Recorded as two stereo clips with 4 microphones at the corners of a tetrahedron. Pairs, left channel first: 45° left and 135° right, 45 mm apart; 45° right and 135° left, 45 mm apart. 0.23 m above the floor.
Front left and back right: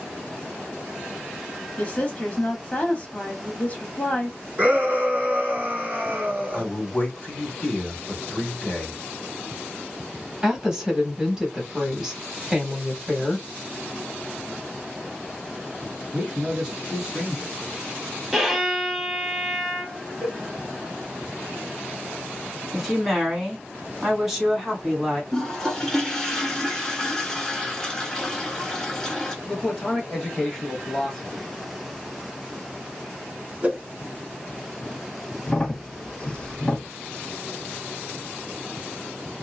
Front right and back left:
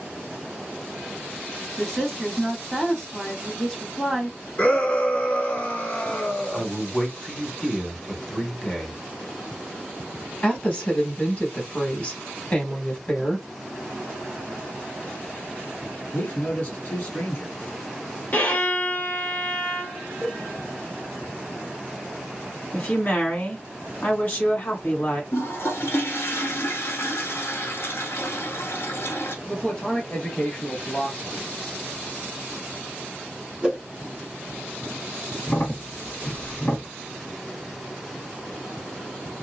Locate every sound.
1.8 s a woman speaking: 30° left, 1.1 m
4.6 s a shout: 90° right, 1.6 m
6.5 s a man speaking: 20° left, 1.6 m
10.4 s a woman speaking: 70° right, 1.4 m
16.1 s a man speaking: 60° right, 1.9 m
18.3 s a violin: 45° right, 1.3 m
20.2 s a cowbell: 60° right, 1.9 m
22.7 s a woman speaking: 50° right, 2 m
25.3 s a toilet flushing: 30° right, 1.2 m
29.4 s a man speaking: 15° right, 1.0 m
33.6 s a whoosh: 155° right, 1.2 m
35.5 s a crack: 10° right, 0.8 m